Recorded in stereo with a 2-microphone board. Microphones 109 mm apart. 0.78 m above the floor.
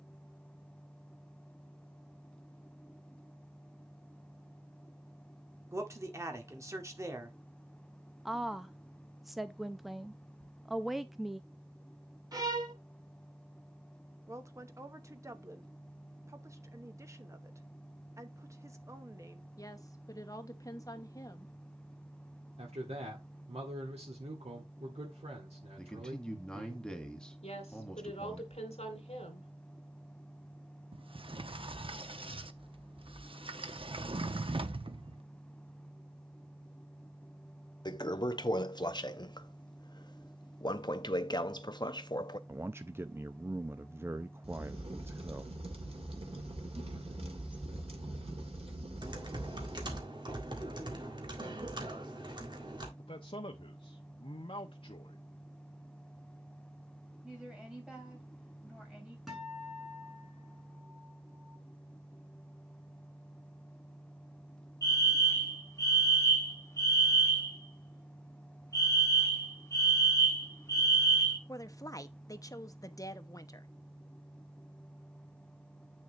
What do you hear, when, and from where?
5.7 s a man speaking: 25° right (ahead or behind), 1.8 m
8.2 s a woman speaking: centre (ahead or behind), 0.5 m
10.4 s a thud: 80° right, 4 m
12.3 s a violin: 35° right (ahead or behind), 1.2 m
14.3 s a woman speaking: 25° right (ahead or behind), 0.9 m
19.6 s a woman speaking: 30° left (ahead or behind), 1.1 m
22.6 s a man speaking: 75° right (ahead or behind), 1.8 m
25.8 s a man speaking: 5° left (ahead or behind), 1.6 m
27.4 s a woman speaking: 75° left (ahead or behind), 2.5 m
30.9 s a sliding door: 55° right (ahead or behind), 0.7 m
37.9 s a toilet flushing: 40° left (ahead or behind), 0.6 m
42.5 s a man speaking: 20° right (ahead or behind), 0.5 m
44.4 s a crack: 60° right (ahead or behind), 1.9 m
49.0 s typing on a keyboard: 45° right (ahead or behind), 1.8 m
53.0 s a man speaking: 55° left (ahead or behind), 0.7 m
57.2 s a woman speaking: 5° right (ahead or behind), 3.5 m
59.3 s a guitar: 5° right (ahead or behind), 6 m
64.8 s a fire alarm: 25° left (ahead or behind), 1.5 m
71.5 s a woman speaking: 30° left (ahead or behind), 0.8 m